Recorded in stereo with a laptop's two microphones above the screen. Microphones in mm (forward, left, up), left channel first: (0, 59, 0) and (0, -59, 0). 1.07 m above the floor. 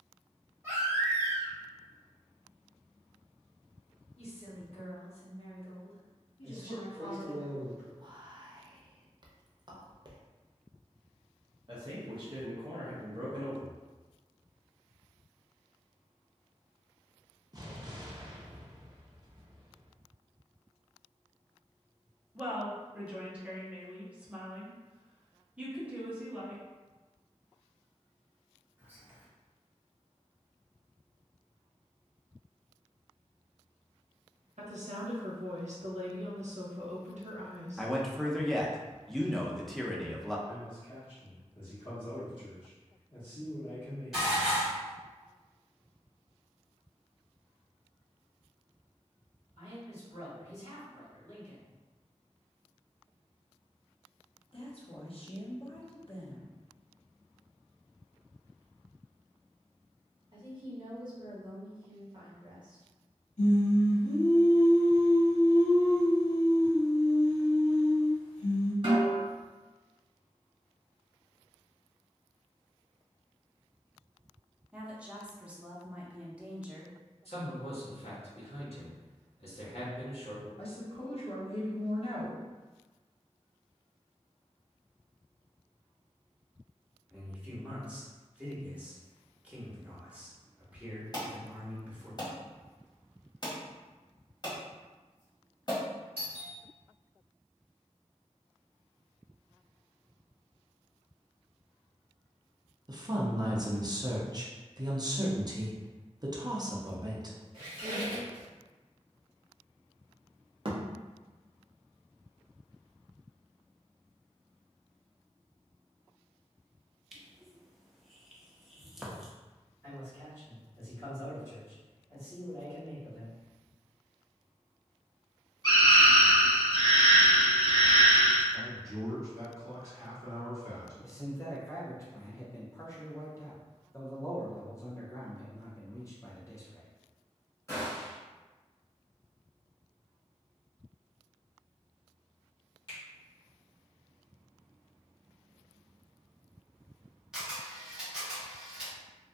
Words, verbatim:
You silly girls in Marigold. You just want to follow wide open. I think we stood in the corner had been broken open. Well, rejoined Harry Maylie, smiling, you can do as you like. At the sound of her voice, the lady on the sofa opened her eyes. I went further yet. You know the tyranny of love. I must catch him as he comes out of the church and see what I can make. I am his brother, his half-brother, Lincoln. That's why she invited them. I think he knows where alone he can find rest. Mm-hmm. Now that Jasper's love might be in danger. Someone was in fact behind him, as there had been a short... I suppose you are leaving worn out. In a few months, Vidigus, king of the Goths, appeared in an army before them. The fun lies in the search, the uncertainty, the toss-up of it. I must catch him as he comes out of church and see what I can make of him. By George, that clock's half an hour fat. The synthetic fabrics plant had been partially wiped out, though the lower levels underground had not been reached by the disc ray.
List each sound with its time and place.
0.6 s a baby crying: 25° right (ahead or behind), 1.1 m
4.2 s a woman speaking: 55° left (ahead or behind), 1.0 m
6.4 s a man speaking: 5° right (ahead or behind), 1.5 m
8.0 s whispering: 40° right (ahead or behind), 0.7 m
11.7 s a man speaking: 45° right (ahead or behind), 0.7 m
17.5 s an explosion: 35° right (ahead or behind), 0.6 m
22.4 s a woman speaking: 10° right (ahead or behind), 0.7 m
28.8 s whispering: 15° right (ahead or behind), 0.6 m
34.6 s a woman speaking: 75° right (ahead or behind), 0.8 m
37.8 s a man speaking: centre (ahead or behind), 0.6 m
40.5 s a man speaking: 45° left (ahead or behind), 0.9 m
44.1 s dishes clattering: centre (ahead or behind), 1.4 m
49.6 s a man speaking: 70° left (ahead or behind), 1.4 m
54.5 s a woman speaking: 50° left (ahead or behind), 0.7 m
60.3 s a woman speaking: 40° right (ahead or behind), 1.0 m
63.4 s singing: 85° left, 1.5 m
68.8 s a snare drum: 45° right (ahead or behind), 1.4 m
74.7 s a woman speaking: 10° right (ahead or behind), 0.7 m
77.2 s a man speaking: 55° left (ahead or behind), 1.1 m
80.6 s a woman speaking: 55° left (ahead or behind), 0.8 m
87.1 s a man speaking: 10° right (ahead or behind), 0.9 m
91.1 s an alarm: 35° left (ahead or behind), 1.0 m
96.2 s a doorbell: 20° left (ahead or behind), 1.7 m
102.9 s a woman speaking: 35° right (ahead or behind), 0.6 m
107.5 s a squeak: 45° right (ahead or behind), 0.9 m
110.7 s a thud: 45° right (ahead or behind), 0.5 m
117.1 s crushing: centre (ahead or behind), 0.6 m
119.8 s a man speaking: 25° left (ahead or behind), 1.4 m
125.6 s a scream: 30° left (ahead or behind), 1.1 m
128.5 s a man speaking: 30° right (ahead or behind), 1.1 m
131.0 s a man speaking: 25° left (ahead or behind), 0.6 m
137.7 s a gunshot: 25° left (ahead or behind), 1.6 m
142.9 s a finger snap: 40° left (ahead or behind), 1.1 m
147.3 s a camera shutter: 5° right (ahead or behind), 0.9 m